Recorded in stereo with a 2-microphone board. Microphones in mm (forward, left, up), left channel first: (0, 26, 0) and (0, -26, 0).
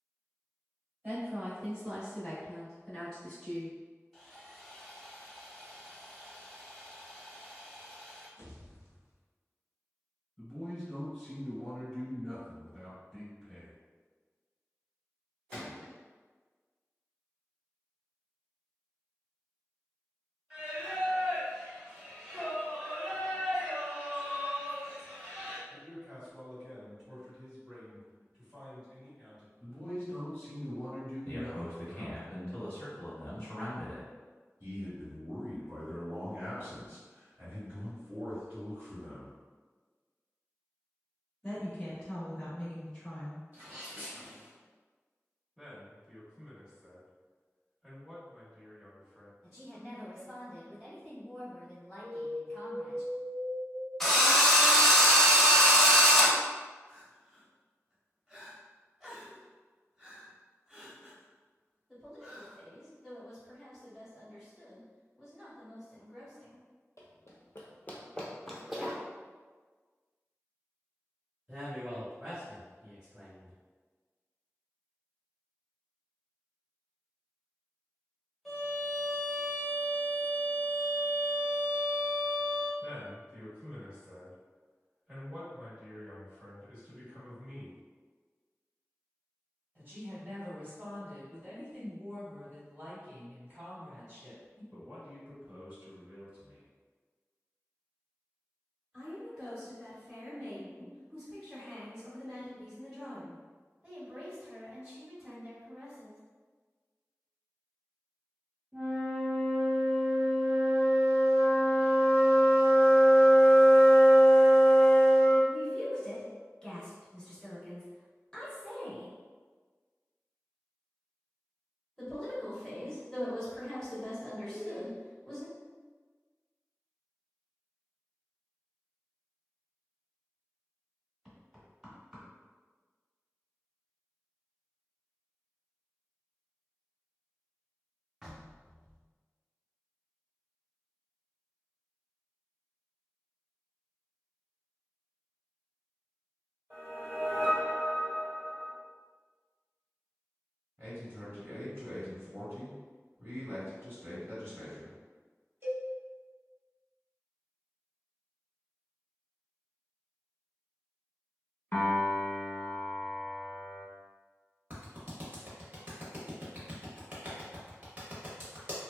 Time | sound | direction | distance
1.0 | a woman speaking | 35° right (ahead or behind) | 1.5 m
4.1 | sawing | 5° left (ahead or behind) | 0.8 m
8.4 | a pop | 70° left (ahead or behind) | 0.7 m
10.4 | a man speaking | centre (ahead or behind) | 1.8 m
15.5 | a gunshot | 15° left (ahead or behind) | 1.3 m
20.5 | singing | 15° right (ahead or behind) | 1.9 m
25.7 | a man speaking | 15° right (ahead or behind) | 1.5 m
29.6 | a man speaking | 10° left (ahead or behind) | 1.5 m
31.2 | a man speaking | 20° left (ahead or behind) | 0.9 m
34.6 | a man speaking | 35° right (ahead or behind) | 1.4 m
41.4 | a woman speaking | 15° left (ahead or behind) | 1.0 m
43.5 | a sneeze | 25° right (ahead or behind) | 1.6 m
45.6 | a man speaking | 10° right (ahead or behind) | 0.8 m
49.4 | a woman speaking | centre (ahead or behind) | 1.3 m
52.0 | an alarm | 50° right (ahead or behind) | 0.9 m
54.0 | a drill | 5° left (ahead or behind) | 0.6 m
56.9 | crying | 10° right (ahead or behind) | 0.7 m
61.9 | a woman speaking | 5° right (ahead or behind) | 1.4 m
67.0 | running footsteps | 70° left (ahead or behind) | 0.7 m
71.5 | a man speaking | 15° right (ahead or behind) | 1.3 m
78.5 | a violin | 5° left (ahead or behind) | 0.7 m
82.8 | a man speaking | 20° right (ahead or behind) | 1.2 m
89.8 | a woman speaking | 35° right (ahead or behind) | 1.7 m
94.7 | a man speaking | 20° right (ahead or behind) | 0.8 m
98.9 | a woman speaking | 10° right (ahead or behind) | 1.0 m
103.8 | a woman speaking | 20° right (ahead or behind) | 1.4 m
108.7 | a flute | 30° right (ahead or behind) | 1.6 m
115.5 | a woman speaking | 15° left (ahead or behind) | 0.9 m
122.0 | a woman speaking | 10° left (ahead or behind) | 1.2 m
124.5 | laughter | 5° right (ahead or behind) | 1.7 m
131.2 | knocking | 10° right (ahead or behind) | 1.6 m
138.2 | knocking | 10° right (ahead or behind) | 0.8 m
146.7 | a whoosh | 30° right (ahead or behind) | 1.7 m
150.8 | a man speaking | 45° right (ahead or behind) | 1.4 m
155.6 | a cowbell | 55° right (ahead or behind) | 0.5 m
161.7 | a piano | 40° left (ahead or behind) | 0.5 m
164.7 | a clap | 35° right (ahead or behind) | 0.7 m